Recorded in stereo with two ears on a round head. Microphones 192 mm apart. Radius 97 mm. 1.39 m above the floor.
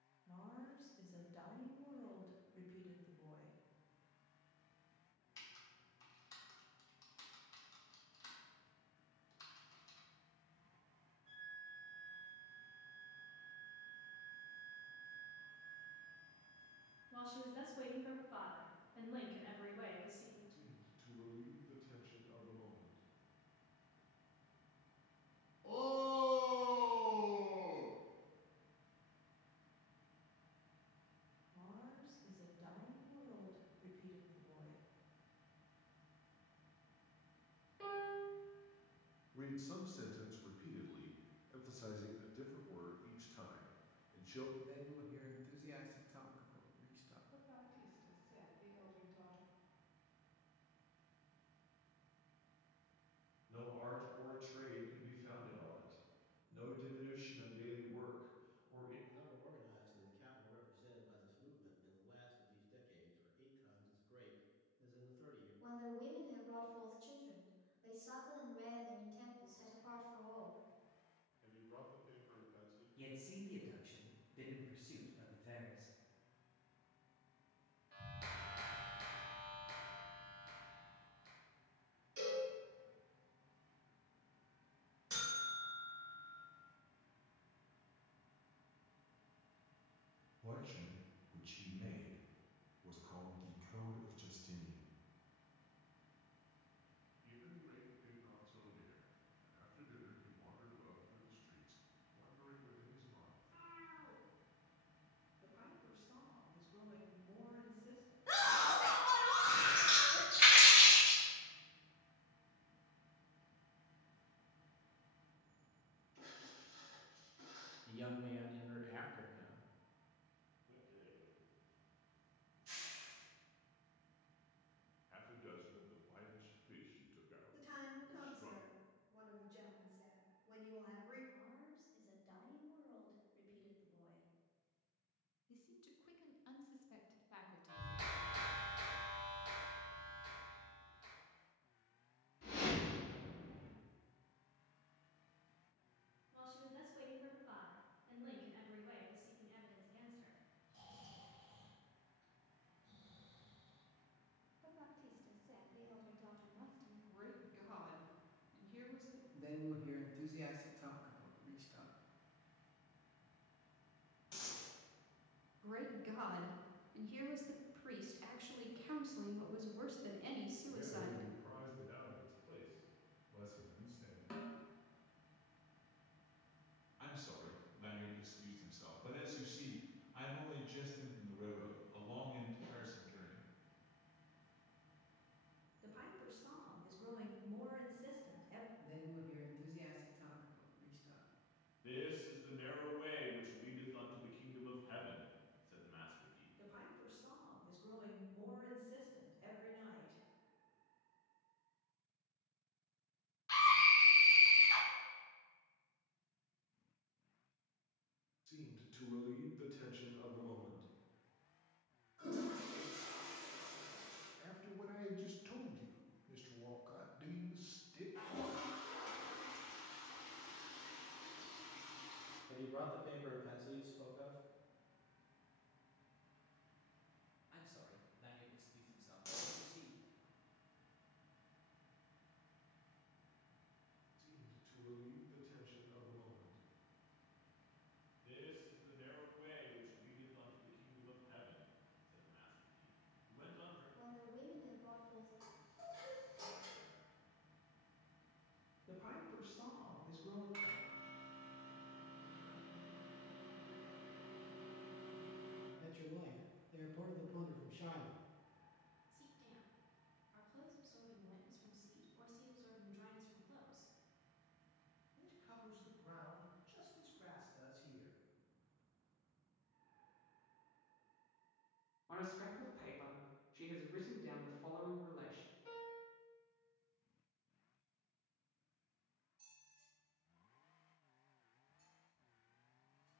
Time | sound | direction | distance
0.3 | a woman speaking | 10° left (ahead or behind) | 0.7 m
5.4 | typing on a keyboard | 15° left (ahead or behind) | 0.6 m
11.2 | a flute | 35° right (ahead or behind) | 1.0 m
17.1 | a woman speaking | centre (ahead or behind) | 0.7 m
20.5 | a man speaking | 25° left (ahead or behind) | 1.5 m
25.6 | a shout | 55° left (ahead or behind) | 1.0 m
31.5 | a woman speaking | 25° right (ahead or behind) | 1.1 m
37.8 | a piano | centre (ahead or behind) | 1.0 m
39.3 | a man speaking | 15° left (ahead or behind) | 0.6 m
44.6 | a man speaking | 10° right (ahead or behind) | 0.6 m
47.3 | a woman speaking | centre (ahead or behind) | 1.3 m
53.5 | a man speaking | 30° right (ahead or behind) | 1.5 m
59.1 | a man speaking | 65° right (ahead or behind) | 1.6 m
65.6 | a woman speaking | 65° right (ahead or behind) | 1.8 m
71.4 | a man speaking | 45° left (ahead or behind) | 1.0 m
73.0 | a man speaking | 25° left (ahead or behind) | 0.7 m
77.9 | a clap | 40° right (ahead or behind) | 0.6 m
82.2 | a cowbell | 45° right (ahead or behind) | 1.7 m
85.1 | a buzzer | 15° right (ahead or behind) | 1.3 m
90.4 | a man speaking | 25° right (ahead or behind) | 0.6 m
97.2 | a man speaking | 60° right (ahead or behind) | 0.9 m
103.4 | a cat meowing | 15° left (ahead or behind) | 1.1 m
105.4 | a woman speaking | centre (ahead or behind) | 0.7 m
108.3 | a scream | 15° left (ahead or behind) | 0.6 m
109.8 | a splash | 5° right (ahead or behind) | 1.6 m
116.2 | writing | 50° right (ahead or behind) | 1.7 m
117.9 | a man speaking | 5° right (ahead or behind) | 0.7 m
120.7 | a rattle | 65° right (ahead or behind) | 0.8 m
125.1 | a man speaking | 10° left (ahead or behind) | 0.6 m
127.5 | a woman speaking | 15° right (ahead or behind) | 1.0 m
131.3 | a woman speaking | 15° left (ahead or behind) | 1.4 m
135.5 | a woman speaking | 80° left | 0.5 m
137.7 | a clap | 75° right (ahead or behind) | 1.2 m
142.4 | a whoosh | 45° left (ahead or behind) | 1.0 m
146.3 | a woman speaking | 70° right (ahead or behind) | 0.7 m
150.7 | snoring | 65° right (ahead or behind) | 1.3 m
154.6 | a woman speaking | 15° right (ahead or behind) | 0.5 m
157.1 | a woman speaking | centre (ahead or behind) | 0.8 m
159.3 | a man speaking | 15° right (ahead or behind) | 0.9 m
164.3 | a dropped coin | 20° left (ahead or behind) | 1.3 m
165.6 | a woman speaking | 80° right | 0.6 m
170.7 | a man speaking | 10° right (ahead or behind) | 1.2 m
174.3 | a snare drum | 5° left (ahead or behind) | 0.6 m
177.0 | a man speaking | 75° right (ahead or behind) | 1.7 m
182.6 | a snare drum | 35° right (ahead or behind) | 0.6 m
185.8 | a woman speaking | 40° right (ahead or behind) | 0.5 m
188.8 | a man speaking | 30° right (ahead or behind) | 0.9 m
191.8 | a man speaking | 70° left (ahead or behind) | 0.7 m
196.6 | a woman speaking | 30° right (ahead or behind) | 1.2 m
203.5 | a scream | 15° left (ahead or behind) | 0.5 m
208.5 | a man speaking | 55° left (ahead or behind) | 1.0 m
212.2 | a toilet flushing | 40° right (ahead or behind) | 1.8 m
214.4 | a man speaking | 5° right (ahead or behind) | 0.6 m
218.2 | a toilet flushing | 35° left (ahead or behind) | 0.6 m
222.5 | a man speaking | 20° left (ahead or behind) | 0.6 m
227.5 | a man speaking | 10° left (ahead or behind) | 1.4 m
229.2 | a dropped coin | 15° left (ahead or behind) | 0.6 m
234.2 | a man speaking | 80° right | 1.3 m
238.2 | a man speaking | 60° right (ahead or behind) | 1.6 m
243.9 | a woman speaking | 65° right (ahead or behind) | 1.9 m
245.4 | a chime | 20° right (ahead or behind) | 0.8 m
248.9 | a woman speaking | 25° left (ahead or behind) | 0.6 m
250.5 | a microwave | 65° right (ahead or behind) | 0.5 m
255.8 | a man speaking | 40° left (ahead or behind) | 0.5 m
259.1 | a woman speaking | 55° right (ahead or behind) | 0.9 m
265.2 | a man speaking | 35° right (ahead or behind) | 1.4 m
272.1 | a woman speaking | 20° left (ahead or behind) | 1.1 m
275.6 | a piano | 15° left (ahead or behind) | 1.8 m
279.4 | a squeak | 25° right (ahead or behind) | 0.5 m